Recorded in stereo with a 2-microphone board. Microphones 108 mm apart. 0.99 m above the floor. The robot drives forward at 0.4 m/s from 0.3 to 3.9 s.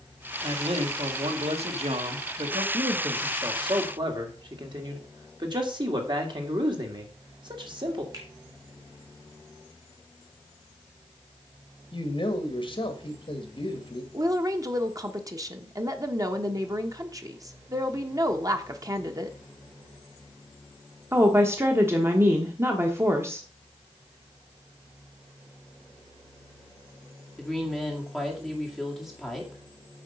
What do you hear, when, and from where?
0.4 s a man speaking: 55° right (ahead or behind), 1.7 m; by 2.6 s 80° right, 1.4 m
2.7 s a man speaking: 55° right (ahead or behind), 1.8 m; by 8.0 s 45° right (ahead or behind), 2 m
8.1 s a finger snap: 30° right (ahead or behind), 3 m
11.9 s a man speaking: 50° left (ahead or behind), 1.8 m
14.1 s a woman speaking: 30° right (ahead or behind), 1.1 m
21.1 s a woman speaking: 20° right (ahead or behind), 1.1 m
27.4 s a woman speaking: centre (ahead or behind), 2 m